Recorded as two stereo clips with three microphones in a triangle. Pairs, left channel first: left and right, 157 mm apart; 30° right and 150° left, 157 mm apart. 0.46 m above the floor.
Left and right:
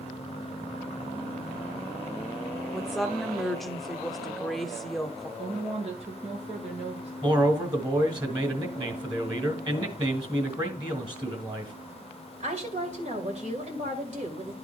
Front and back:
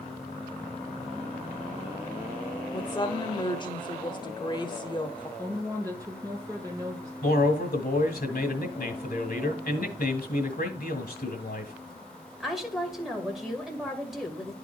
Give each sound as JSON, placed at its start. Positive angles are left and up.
{"t": 2.7, "sound": "a woman speaking", "azimuth_deg": 0, "distance_m": 0.9}
{"t": 5.4, "sound": "a woman speaking", "azimuth_deg": -140, "distance_m": 5.5}
{"t": 7.2, "sound": "a man speaking", "azimuth_deg": -30, "distance_m": 1.7}
{"t": 12.4, "sound": "a woman speaking", "azimuth_deg": -120, "distance_m": 2.0}